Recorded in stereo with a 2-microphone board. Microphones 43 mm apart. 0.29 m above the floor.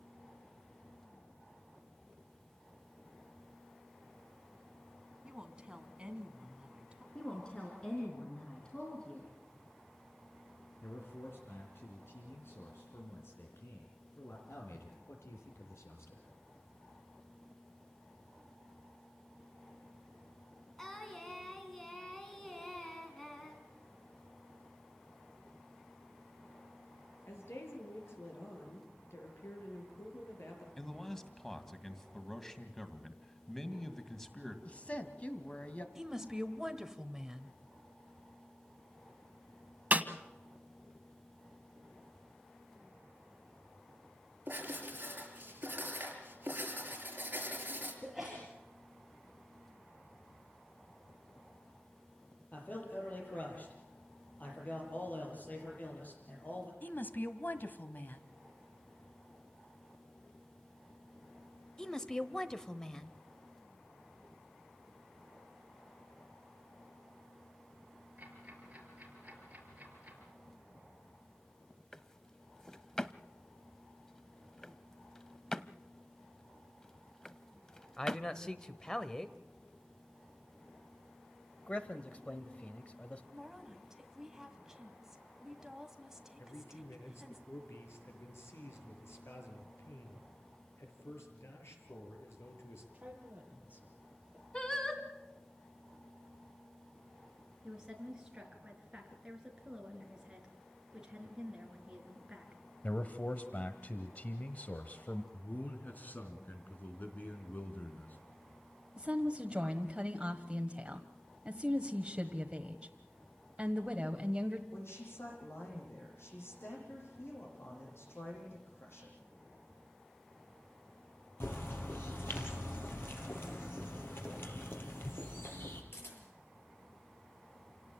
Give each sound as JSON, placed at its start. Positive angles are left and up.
{"t": 5.2, "sound": "a woman speaking", "side_deg": -20, "distance_m": 2.0}
{"t": 7.2, "sound": "a woman speaking", "side_deg": 20, "distance_m": 4.0}
{"t": 10.8, "sound": "a man speaking", "side_deg": 70, "distance_m": 3.5}
{"t": 14.5, "sound": "a man speaking", "side_deg": 80, "distance_m": 6.5}
{"t": 20.8, "sound": "singing", "side_deg": 10, "distance_m": 3.5}
{"t": 27.3, "sound": "a woman speaking", "side_deg": 70, "distance_m": 6.5}
{"t": 30.8, "sound": "a man speaking", "side_deg": 10, "distance_m": 2.0}
{"t": 34.6, "sound": "a woman speaking", "side_deg": 30, "distance_m": 2.0}
{"t": 36.0, "sound": "a woman speaking", "side_deg": -15, "distance_m": 1.3}
{"t": 39.9, "sound": "a snare drum", "side_deg": -40, "distance_m": 1.3}
{"t": 44.5, "sound": "writing", "side_deg": -45, "distance_m": 6.5}
{"t": 48.0, "sound": "a sneeze", "side_deg": -5, "distance_m": 5.0}
{"t": 52.5, "sound": "a man speaking", "side_deg": 40, "distance_m": 7.5}
{"t": 56.8, "sound": "a woman speaking", "side_deg": 45, "distance_m": 1.5}
{"t": 61.8, "sound": "a woman speaking", "side_deg": 15, "distance_m": 0.9}
{"t": 68.2, "sound": "ticking", "side_deg": -35, "distance_m": 6.0}
{"t": 71.9, "sound": "a drawer", "side_deg": 15, "distance_m": 0.6}
{"t": 78.0, "sound": "a man speaking", "side_deg": 15, "distance_m": 1.0}
{"t": 81.7, "sound": "a man speaking", "side_deg": 30, "distance_m": 1.5}
{"t": 83.3, "sound": "a woman speaking", "side_deg": -10, "distance_m": 2.5}
{"t": 86.4, "sound": "a man speaking", "side_deg": 80, "distance_m": 5.5}
{"t": 92.9, "sound": "a woman speaking", "side_deg": -30, "distance_m": 6.0}
{"t": 94.5, "sound": "singing", "side_deg": 25, "distance_m": 3.0}
{"t": 97.6, "sound": "a woman speaking", "side_deg": -15, "distance_m": 5.5}
{"t": 102.8, "sound": "a man speaking", "side_deg": 40, "distance_m": 1.1}
{"t": 105.3, "sound": "a man speaking", "side_deg": 40, "distance_m": 3.5}
{"t": 109.0, "sound": "a woman speaking", "side_deg": -25, "distance_m": 1.3}
{"t": 114.7, "sound": "a woman speaking", "side_deg": 70, "distance_m": 10.0}
{"t": 121.4, "sound": "a bird", "side_deg": 60, "distance_m": 4.0}
{"t": 125.9, "sound": "a camera shutter", "side_deg": 65, "distance_m": 7.5}